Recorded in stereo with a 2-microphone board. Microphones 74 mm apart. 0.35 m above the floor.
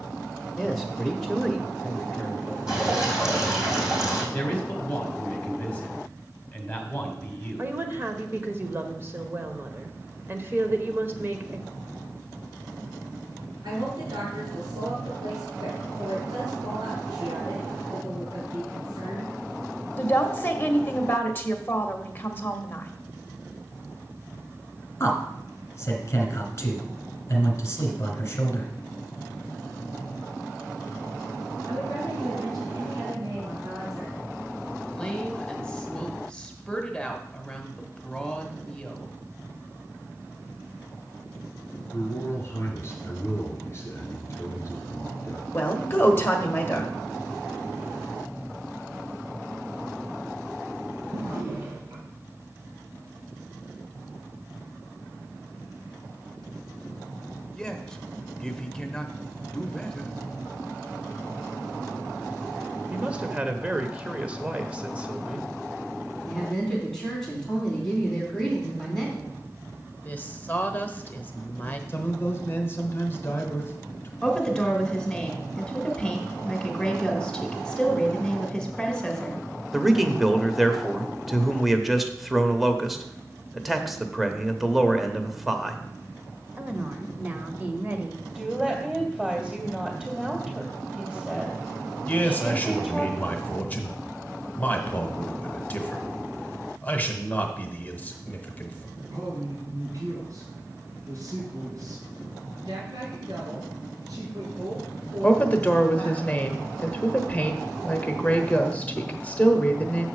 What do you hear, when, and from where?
0.6 s a man speaking: 5° left (ahead or behind), 0.9 m
2.7 s dripping: 5° right (ahead or behind), 3.5 m
4.3 s a man speaking: 20° left (ahead or behind), 2 m
7.6 s a woman speaking: 30° right (ahead or behind), 1.0 m
13.6 s a woman speaking: 65° right (ahead or behind), 5.5 m
20.0 s a woman speaking: 30° left (ahead or behind), 1.1 m
25.0 s a man speaking: 35° left (ahead or behind), 2 m
31.7 s a woman speaking: 55° right (ahead or behind), 4.5 m
34.9 s a woman speaking: 10° left (ahead or behind), 1.4 m
41.9 s a man speaking: 35° left (ahead or behind), 3 m
45.5 s a woman speaking: 30° left (ahead or behind), 1.4 m
51.1 s a drawer: 40° right (ahead or behind), 4.5 m
57.5 s a man speaking: 10° left (ahead or behind), 0.9 m
62.9 s a man speaking: 15° right (ahead or behind), 0.9 m
66.2 s a woman speaking: 5° left (ahead or behind), 3 m
70.0 s a woman speaking: 25° left (ahead or behind), 1.0 m
71.9 s a man speaking: 30° left (ahead or behind), 1.3 m
74.2 s a woman speaking: 10° left (ahead or behind), 1.7 m
79.7 s a man speaking: centre (ahead or behind), 0.8 m
86.6 s a woman speaking: 20° right (ahead or behind), 1.2 m
88.3 s a woman speaking: 10° right (ahead or behind), 1.9 m
92.1 s a man speaking: 25° left (ahead or behind), 1.2 m
99.0 s a man speaking: 50° right (ahead or behind), 3.5 m
102.7 s a woman speaking: 50° right (ahead or behind), 4 m
105.2 s a woman speaking: 20° left (ahead or behind), 0.9 m